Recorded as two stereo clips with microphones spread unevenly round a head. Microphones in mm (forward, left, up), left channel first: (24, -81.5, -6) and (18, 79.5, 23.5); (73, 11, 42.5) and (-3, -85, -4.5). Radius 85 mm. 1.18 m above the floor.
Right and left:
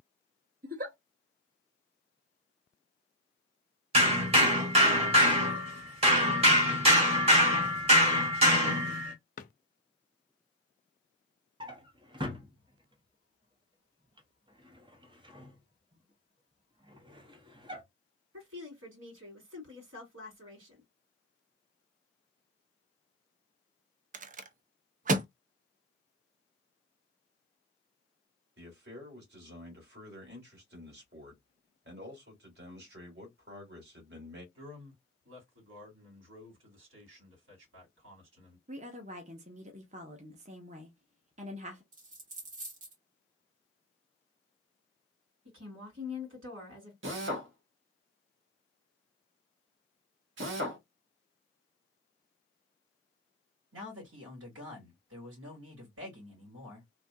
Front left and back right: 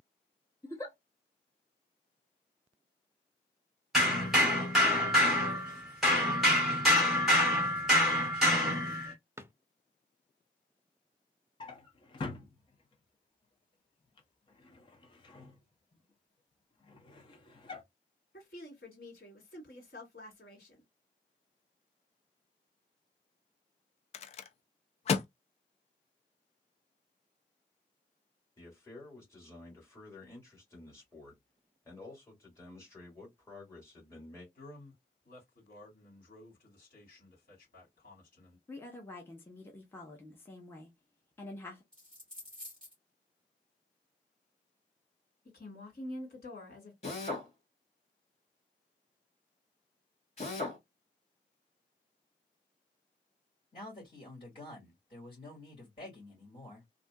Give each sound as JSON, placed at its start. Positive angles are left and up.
{"t": 0.6, "sound": "a giggle", "azimuth_deg": 105, "distance_m": 0.8}
{"t": 3.9, "sound": "hammering", "azimuth_deg": 125, "distance_m": 1.3}
{"t": 9.4, "sound": "a drawer", "azimuth_deg": -45, "distance_m": 0.6}
{"t": 11.6, "sound": "a drawer", "azimuth_deg": 45, "distance_m": 0.8}
{"t": 18.3, "sound": "a woman speaking", "azimuth_deg": 90, "distance_m": 2.5}
{"t": 24.1, "sound": "a rattle", "azimuth_deg": 90, "distance_m": 0.5}
{"t": 28.6, "sound": "a man speaking", "azimuth_deg": 125, "distance_m": 2.0}
{"t": 34.5, "sound": "a man speaking", "azimuth_deg": 95, "distance_m": 2.5}
{"t": 38.7, "sound": "a woman speaking", "azimuth_deg": 140, "distance_m": 0.7}
{"t": 41.9, "sound": "a dropped coin", "azimuth_deg": 125, "distance_m": 1.5}
{"t": 45.5, "sound": "a woman speaking", "azimuth_deg": 90, "distance_m": 2.5}
{"t": 47.0, "sound": "a drill", "azimuth_deg": 100, "distance_m": 1.3}
{"t": 53.7, "sound": "a man speaking", "azimuth_deg": 110, "distance_m": 2.5}